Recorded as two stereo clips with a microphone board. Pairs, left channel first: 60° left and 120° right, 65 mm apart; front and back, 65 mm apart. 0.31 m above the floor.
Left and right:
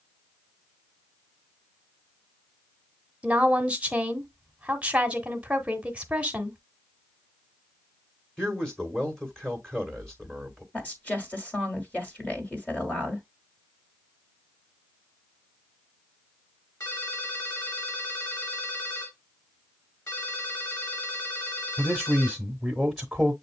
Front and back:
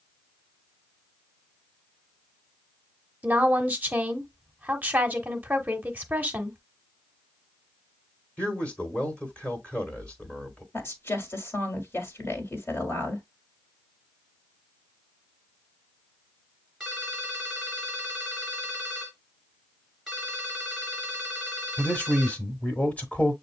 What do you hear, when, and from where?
3.2 s a woman speaking: 165° right, 0.9 m
8.4 s a man speaking: straight ahead, 1.5 m
10.7 s a woman speaking: 10° left, 1.5 m
16.8 s a ringtone: 90° left, 4 m
21.8 s a man speaking: 30° right, 1.0 m